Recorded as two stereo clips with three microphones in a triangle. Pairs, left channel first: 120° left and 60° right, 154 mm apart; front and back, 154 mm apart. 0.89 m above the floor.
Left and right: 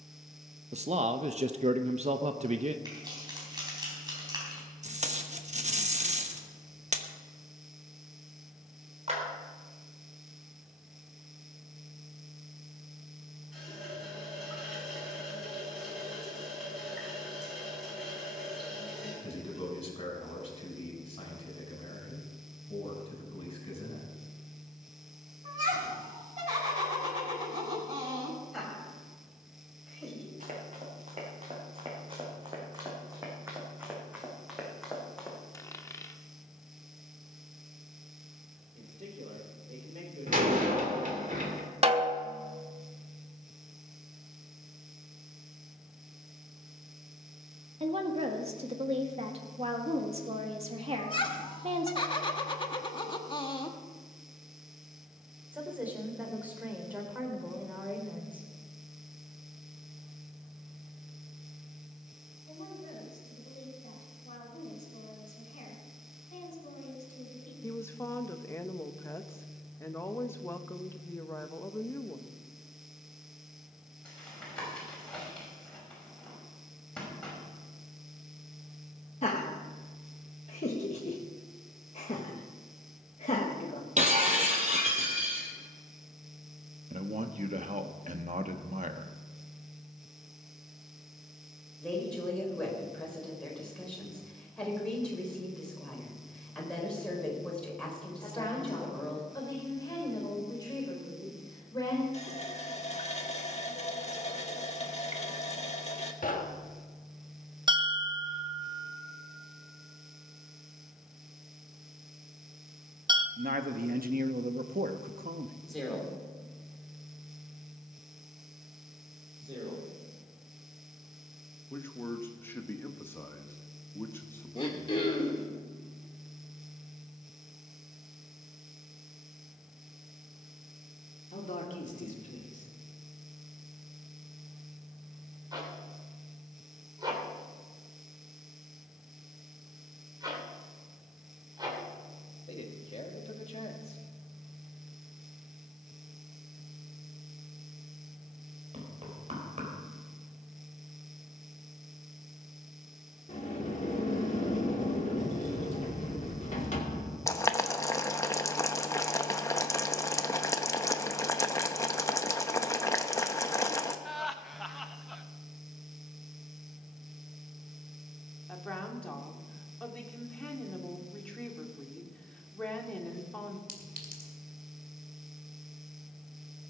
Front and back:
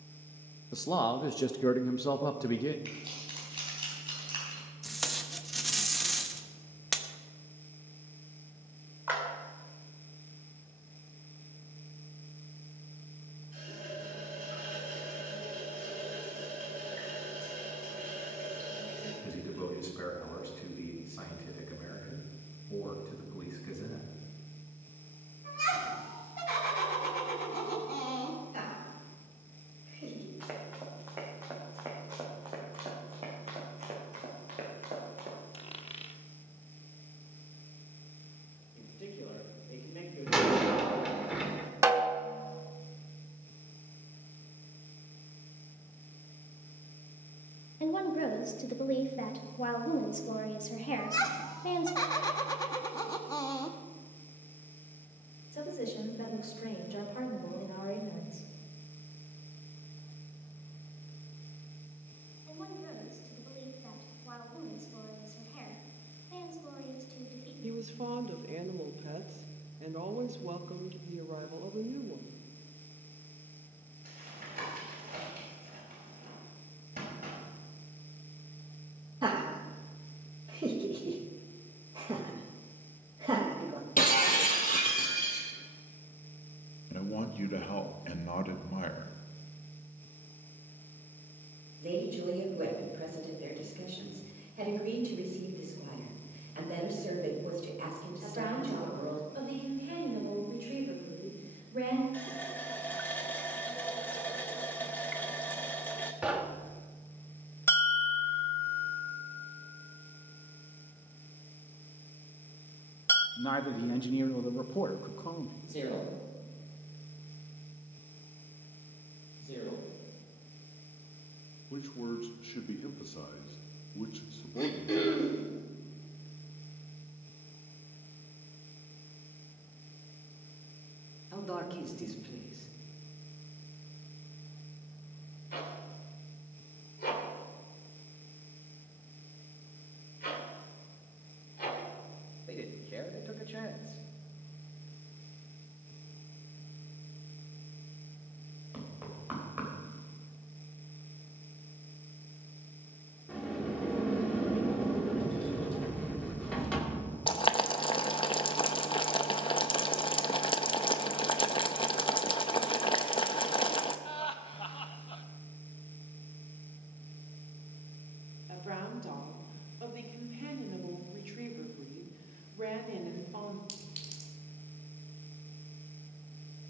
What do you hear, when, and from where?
0.7 s a man speaking: 55° right, 0.5 m
2.9 s keys jangling: 125° right, 4.5 m
4.8 s tape being pulled: 90° right, 1.0 m
9.1 s a clap: 105° right, 3.5 m
13.5 s a running tap: 150° right, 5.5 m
19.2 s a man speaking: 70° left, 4.5 m
25.4 s laughter: 20° right, 5.5 m
28.5 s laughter: 150° right, 4 m
30.4 s running footsteps: 95° right, 5 m; by 35.4 s 155° right, 4.5 m
35.5 s a dropped coin: 50° left, 0.9 m
38.8 s a man speaking: 30° right, 3.5 m
40.3 s a door slam: 95° right, 2 m
41.8 s a snare drum: 110° right, 1.1 m
47.8 s a woman speaking: 20° right, 1.5 m
51.0 s laughter: 65° left, 1.5 m
55.5 s a woman speaking: 20° left, 3 m
62.5 s a woman speaking: 85° left, 3.5 m
67.6 s a woman speaking: 170° right, 0.8 m
74.0 s tapping: 155° right, 5.5 m
79.2 s laughter: 130° left, 1.3 m
84.0 s breaking glass: 20° right, 3.5 m
86.9 s a man speaking: 30° right, 0.9 m
91.8 s a woman speaking: 155° right, 4.5 m
98.2 s a woman speaking: 175° right, 4 m
102.1 s a running tap: 80° left, 1.1 m
106.2 s knocking: 100° left, 1.4 m
107.7 s a bell: 55° right, 0.8 m
113.4 s a man speaking: 55° right, 0.8 m
115.7 s a man speaking: 30° left, 3.5 m
119.4 s a man speaking: 5° right, 3.5 m
121.7 s a man speaking: 50° left, 0.9 m
124.6 s throat clearing: 70° left, 2.5 m
131.3 s a man speaking: 85° left, 2.5 m
135.5 s a zipper: 5° left, 2.5 m
142.5 s a man speaking: 80° left, 1.8 m
148.7 s knocking: 100° right, 3.5 m
153.3 s a sliding door: 85° left, 2.5 m
157.3 s boiling: 55° left, 0.7 m
164.1 s laughter: 30° left, 1.1 m
168.5 s a woman speaking: 155° right, 2 m
173.7 s a clink: 35° right, 2 m